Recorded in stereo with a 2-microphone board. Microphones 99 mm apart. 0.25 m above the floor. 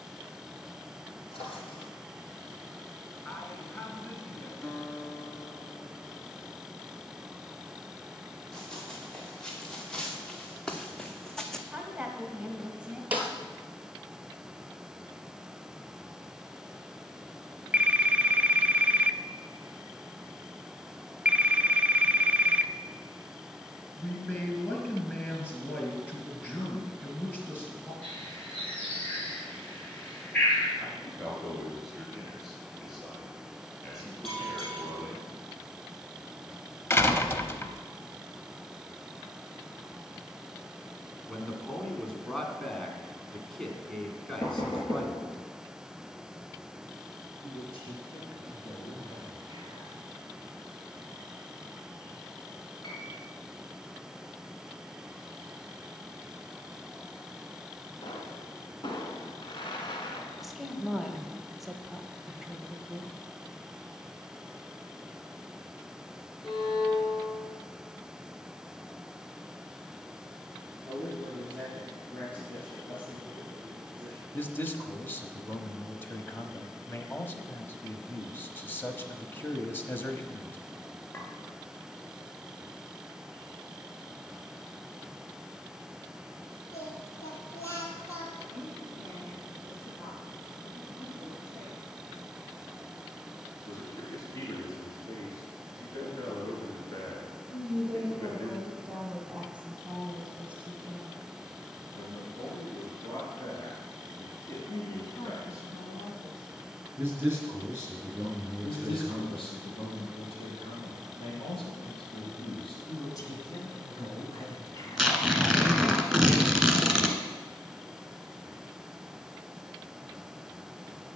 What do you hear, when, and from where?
1.3 s a drawer: 75° left (ahead or behind), 5 m
3.2 s a man speaking: 20° left (ahead or behind), 3 m
4.6 s a guitar: 15° left (ahead or behind), 0.8 m
8.5 s running footsteps: 10° left (ahead or behind), 4 m; by 11.6 s 5° left (ahead or behind), 0.9 m
11.7 s a woman speaking: 15° right (ahead or behind), 1.3 m
13.1 s a snare drum: 15° right (ahead or behind), 1.7 m
17.7 s a phone ringing: 15° right (ahead or behind), 0.6 m
24.0 s a man speaking: 20° left (ahead or behind), 3 m
28.0 s a bird: 15° left (ahead or behind), 3 m
30.8 s a man speaking: 5° right (ahead or behind), 5 m
34.2 s a bell: 5° left (ahead or behind), 6 m
36.9 s a door slam: 25° left (ahead or behind), 0.8 m
41.3 s a man speaking: 5° left (ahead or behind), 2 m
44.4 s knocking: 45° left (ahead or behind), 3.5 m
47.4 s a man speaking: 75° left (ahead or behind), 5 m
52.8 s a piano: 55° left (ahead or behind), 3.5 m
58.0 s a pop: 60° left (ahead or behind), 1.5 m
60.4 s a woman speaking: 5° right (ahead or behind), 0.9 m
66.4 s a violin: 60° left (ahead or behind), 3 m
70.8 s a man speaking: 20° left (ahead or behind), 4 m
74.3 s a man speaking: 20° left (ahead or behind), 1.2 m
81.1 s a clink: 25° left (ahead or behind), 2 m
86.7 s singing: 30° left (ahead or behind), 1.9 m
88.5 s a woman speaking: 15° left (ahead or behind), 5.5 m
93.6 s a man speaking: 35° left (ahead or behind), 4 m
97.5 s a woman speaking: 15° right (ahead or behind), 1.5 m
101.9 s a man speaking: 30° left (ahead or behind), 3.5 m
104.7 s a woman speaking: 55° left (ahead or behind), 1.7 m
107.0 s a man speaking: 20° right (ahead or behind), 4 m
108.6 s a man speaking: 80° left, 4 m
112.9 s a man speaking: 40° left (ahead or behind), 2.5 m
115.0 s tearing paper: 5° right (ahead or behind), 1.4 m